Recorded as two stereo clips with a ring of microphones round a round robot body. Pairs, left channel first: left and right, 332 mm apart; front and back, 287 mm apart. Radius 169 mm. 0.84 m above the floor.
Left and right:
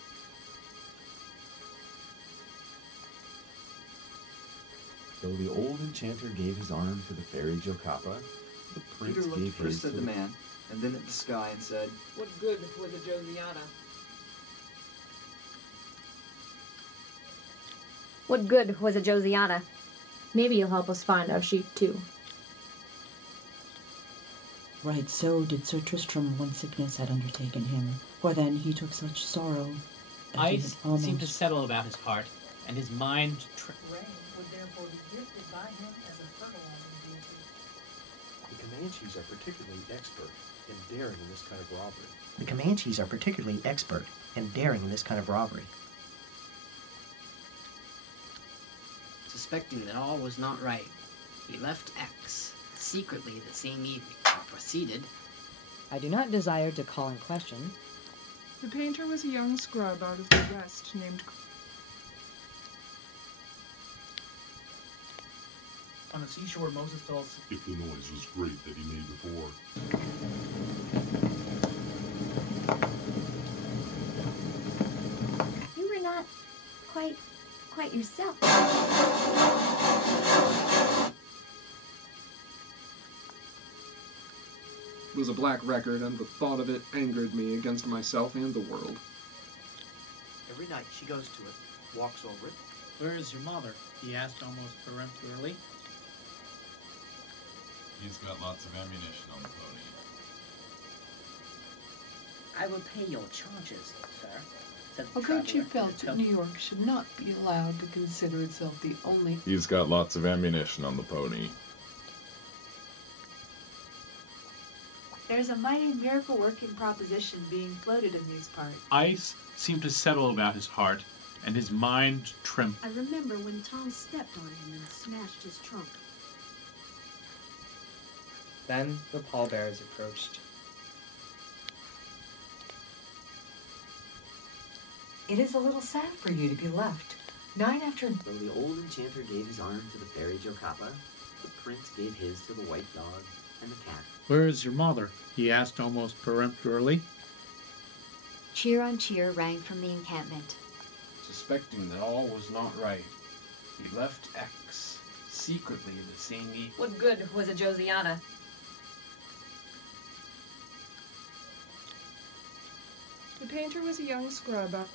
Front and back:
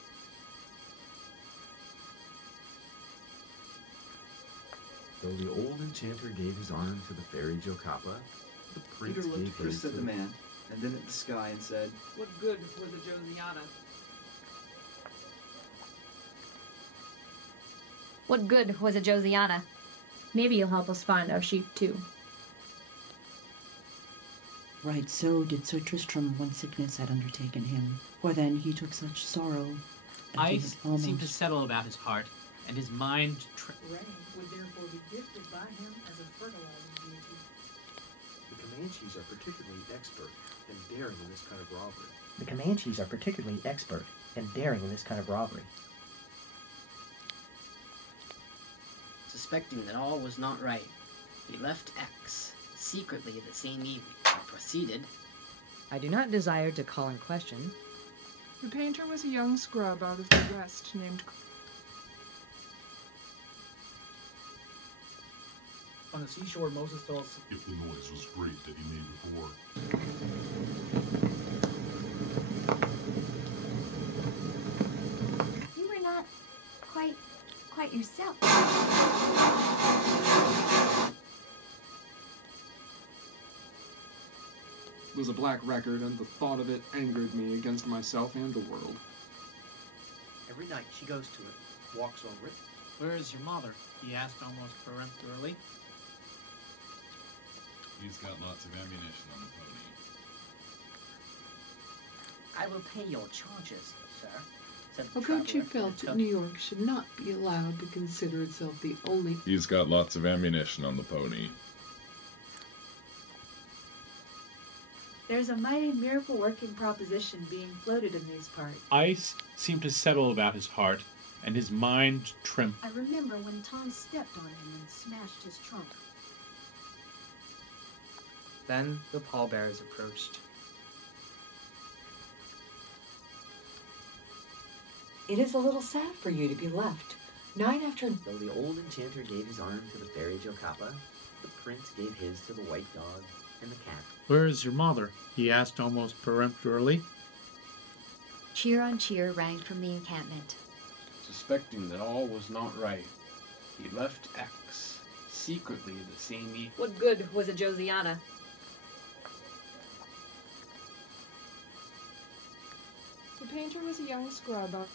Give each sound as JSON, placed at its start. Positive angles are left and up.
{"t": 5.2, "sound": "a man speaking", "azimuth_deg": -25, "distance_m": 0.8}
{"t": 9.1, "sound": "a man speaking", "azimuth_deg": 45, "distance_m": 1.9}
{"t": 12.2, "sound": "a woman speaking", "azimuth_deg": 30, "distance_m": 1.4}
{"t": 18.3, "sound": "a woman speaking", "azimuth_deg": 175, "distance_m": 0.6}
{"t": 20.3, "sound": "a woman speaking", "azimuth_deg": -165, "distance_m": 0.7}
{"t": 24.8, "sound": "a woman speaking", "azimuth_deg": -150, "distance_m": 0.9}
{"t": 30.4, "sound": "a man speaking", "azimuth_deg": 20, "distance_m": 1.0}
{"t": 33.8, "sound": "a woman speaking", "azimuth_deg": 60, "distance_m": 3.5}
{"t": 38.5, "sound": "a man speaking", "azimuth_deg": 45, "distance_m": 2.5}
{"t": 42.4, "sound": "a man speaking", "azimuth_deg": -80, "distance_m": 0.7}
{"t": 49.3, "sound": "a man speaking", "azimuth_deg": 45, "distance_m": 1.4}
{"t": 54.2, "sound": "a clap", "azimuth_deg": 60, "distance_m": 3.0}
{"t": 55.9, "sound": "a man speaking", "azimuth_deg": 155, "distance_m": 0.5}
{"t": 58.6, "sound": "a woman speaking", "azimuth_deg": 140, "distance_m": 0.9}
{"t": 60.3, "sound": "a thud", "azimuth_deg": 145, "distance_m": 1.2}
{"t": 66.1, "sound": "a man speaking", "azimuth_deg": 65, "distance_m": 3.0}
{"t": 67.5, "sound": "a man speaking", "azimuth_deg": -150, "distance_m": 1.6}
{"t": 69.8, "sound": "boiling", "azimuth_deg": 140, "distance_m": 0.8}
{"t": 75.8, "sound": "a woman speaking", "azimuth_deg": 30, "distance_m": 1.6}
{"t": 78.4, "sound": "sawing", "azimuth_deg": 145, "distance_m": 1.6}
{"t": 85.1, "sound": "a man speaking", "azimuth_deg": -145, "distance_m": 1.3}
{"t": 90.5, "sound": "a man speaking", "azimuth_deg": 125, "distance_m": 2.0}
{"t": 93.0, "sound": "a man speaking", "azimuth_deg": 30, "distance_m": 1.3}
{"t": 98.0, "sound": "a man speaking", "azimuth_deg": 60, "distance_m": 3.5}
{"t": 102.5, "sound": "a man speaking", "azimuth_deg": 155, "distance_m": 1.4}
{"t": 105.2, "sound": "a woman speaking", "azimuth_deg": 60, "distance_m": 2.0}
{"t": 109.5, "sound": "a man speaking", "azimuth_deg": 10, "distance_m": 0.6}
{"t": 115.3, "sound": "a woman speaking", "azimuth_deg": 50, "distance_m": 2.5}
{"t": 118.9, "sound": "a man speaking", "azimuth_deg": 120, "distance_m": 0.9}
{"t": 122.8, "sound": "a woman speaking", "azimuth_deg": 35, "distance_m": 2.0}
{"t": 128.7, "sound": "a man speaking", "azimuth_deg": 155, "distance_m": 1.2}
{"t": 135.3, "sound": "a woman speaking", "azimuth_deg": 110, "distance_m": 2.5}
{"t": 138.2, "sound": "a man speaking", "azimuth_deg": 135, "distance_m": 2.0}
{"t": 144.3, "sound": "a man speaking", "azimuth_deg": 35, "distance_m": 0.6}
{"t": 148.6, "sound": "a woman speaking", "azimuth_deg": 135, "distance_m": 1.2}
{"t": 151.2, "sound": "a man speaking", "azimuth_deg": 85, "distance_m": 1.4}
{"t": 156.8, "sound": "a woman speaking", "azimuth_deg": 65, "distance_m": 2.5}
{"t": 163.4, "sound": "a woman speaking", "azimuth_deg": -55, "distance_m": 0.7}